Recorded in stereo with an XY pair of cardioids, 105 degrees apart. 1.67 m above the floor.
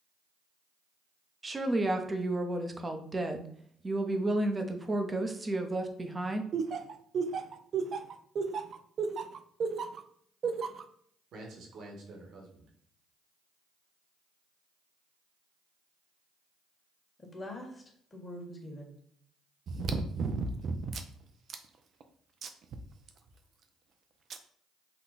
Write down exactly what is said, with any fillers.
Surely after you are what is called dead, you will be willing that the poor ghosts you have left behind Frances glanced at her husband. At last, the word was given.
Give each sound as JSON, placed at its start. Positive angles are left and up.
{"t": 1.4, "sound": "a woman speaking", "azimuth_deg": -20, "distance_m": 0.8}
{"t": 6.5, "sound": "laughter", "azimuth_deg": -50, "distance_m": 0.5}
{"t": 11.3, "sound": "a man speaking", "azimuth_deg": -65, "distance_m": 1.5}
{"t": 17.2, "sound": "a woman speaking", "azimuth_deg": 20, "distance_m": 1.6}
{"t": 19.7, "sound": "chewing", "azimuth_deg": -50, "distance_m": 0.6}